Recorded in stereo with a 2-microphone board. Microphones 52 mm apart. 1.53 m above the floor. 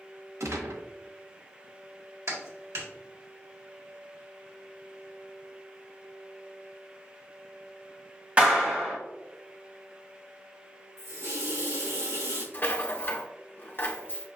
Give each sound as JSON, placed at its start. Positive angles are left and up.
{"t": 0.4, "sound": "a gunshot", "side_deg": -70, "distance_m": 0.6}
{"t": 2.3, "sound": "a clap", "side_deg": -80, "distance_m": 1.6}
{"t": 8.4, "sound": "a clap", "side_deg": -25, "distance_m": 1.4}
{"t": 11.0, "sound": "a running tap", "side_deg": -70, "distance_m": 2.0}
{"t": 12.5, "sound": "a rattle", "side_deg": 40, "distance_m": 0.6}